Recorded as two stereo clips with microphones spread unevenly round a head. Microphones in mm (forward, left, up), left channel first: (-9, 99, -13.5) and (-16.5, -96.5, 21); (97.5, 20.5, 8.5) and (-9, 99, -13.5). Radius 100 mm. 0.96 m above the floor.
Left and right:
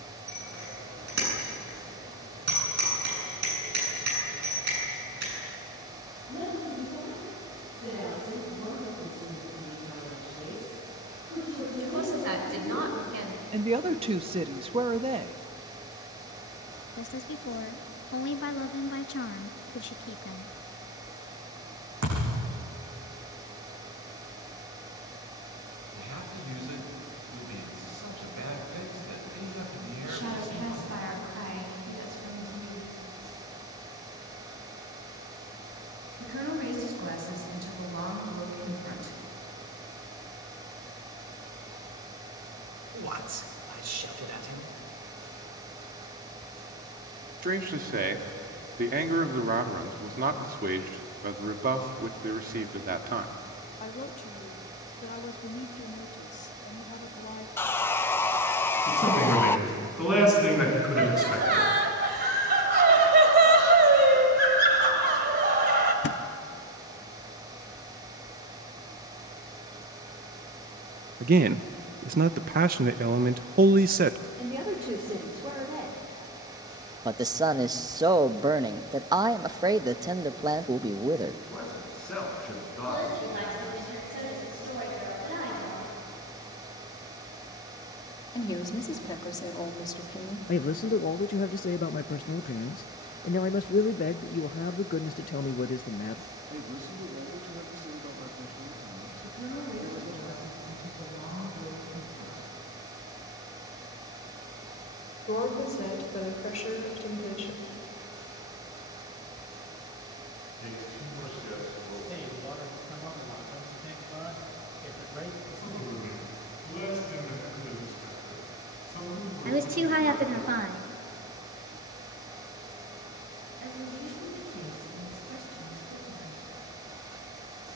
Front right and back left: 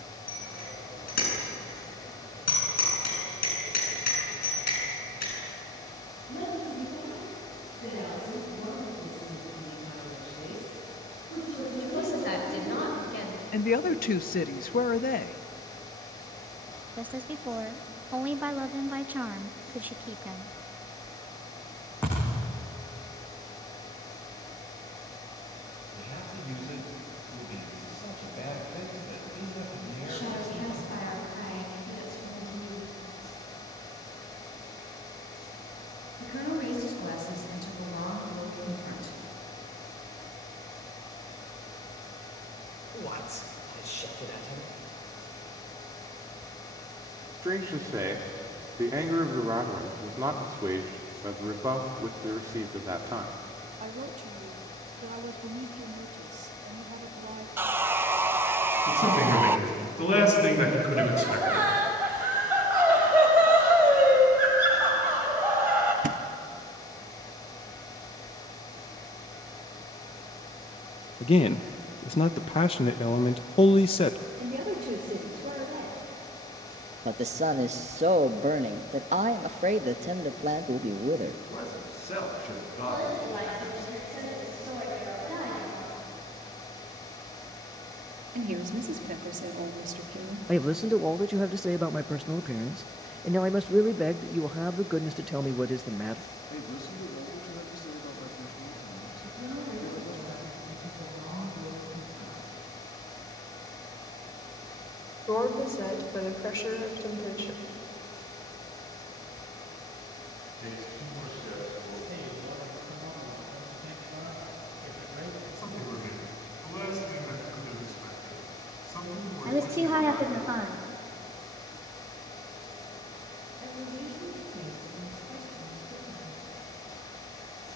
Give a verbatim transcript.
Let me give you some. Galaxies run in significantly crowded space, which gives them Cosas that did not visibility. again. And the other two cities, where are they? Just as before, only by love and by charm could she keep him. To have to use it would be such a bad thing to end up in the The air for shadow too long. transpired, crying, Yes, we'll continue. The colonel raised his glasses and took a long look in front. What? I shouted at him. Strange to say, the anger of the Rahuran was not assuaged by the rebuff which they received at that time. I wrote to you that I was beneath your notice, and you have obliged. It's something really, the last thing that he could have expected. Again, is not the passionate element wholly settled? And the other two cities, where are they? But the sun is so burning that I am afraid the tender plant will be withered. Glyph herself should have died. Felicity likes the pretense of the storyteller dying. And here's Missus Pecker, said old Mister King. I have listened to all that you have to say about my personal appearance, and now I must really beg that you will have the goodness to tell me what is the matter. I have listened to all that you have to say about my personal appearance. The colonel raised his glasses and took a long look in front. George was set by the pressure of temptation. Takes two more steps or... Hey, Lieutenant Colonel, you want to know something, huh? It's a great... Something really, the last thing that he could have expected. Something the boy... I was too high up in the pond. As was usually the case in his first term as court manager.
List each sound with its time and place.
0.3 s a bicycle bell: 50° right, 8 m
6.3 s a woman speaking: 25° right, 10 m
11.8 s a woman speaking: 70° right, 4.5 m
13.5 s a woman speaking: 25° right, 0.9 m
17.0 s a woman speaking: 70° left, 1.3 m
22.0 s a thud: 115° right, 9.5 m
25.9 s a man speaking: 95° right, 5.5 m
30.0 s a woman speaking: 70° right, 7 m
36.2 s a woman speaking: 55° right, 5.5 m
42.9 s a man speaking: 95° right, 3 m
47.4 s a man speaking: 140° right, 1.9 m
53.8 s a woman speaking: 135° left, 2 m
57.6 s sawing: 125° left, 0.8 m
58.9 s a man speaking: 5° right, 9 m
61.0 s laughter: 135° right, 5 m
66.0 s a thud: 125° left, 0.8 m
71.2 s a man speaking: 70° right, 0.5 m
74.4 s a woman speaking: 160° right, 3 m
77.0 s a man speaking: 165° right, 0.8 m
81.5 s a man speaking: straight ahead, 8.5 m
82.9 s a woman speaking: 125° right, 7 m
88.3 s a woman speaking: 155° left, 2.5 m
90.5 s a man speaking: 65° left, 0.5 m
96.5 s a man speaking: 35° right, 2 m
99.2 s a woman speaking: 130° right, 9 m
105.3 s a woman speaking: 30° left, 4.5 m
110.6 s a man speaking: 35° right, 8.5 m
112.0 s a man speaking: 175° right, 5 m
115.5 s a man speaking: 30° left, 8.5 m
119.5 s a woman speaking: 140° right, 1.9 m
123.6 s a woman speaking: 120° right, 4.5 m